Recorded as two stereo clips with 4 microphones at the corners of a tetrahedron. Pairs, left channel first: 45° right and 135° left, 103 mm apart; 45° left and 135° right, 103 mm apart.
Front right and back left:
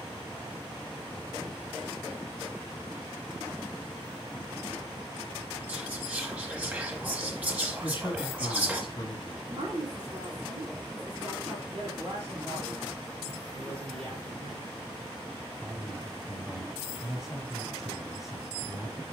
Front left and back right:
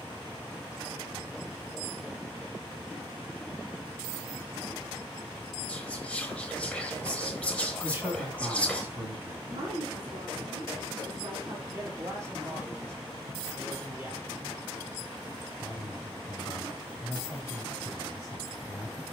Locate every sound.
5.7 s whispering: 95° left, 1.0 m
7.8 s a man speaking: 70° right, 2 m
9.5 s a woman speaking: straight behind, 3 m
11.7 s a man speaking: 160° left, 4.5 m
15.6 s a man speaking: 55° left, 1.6 m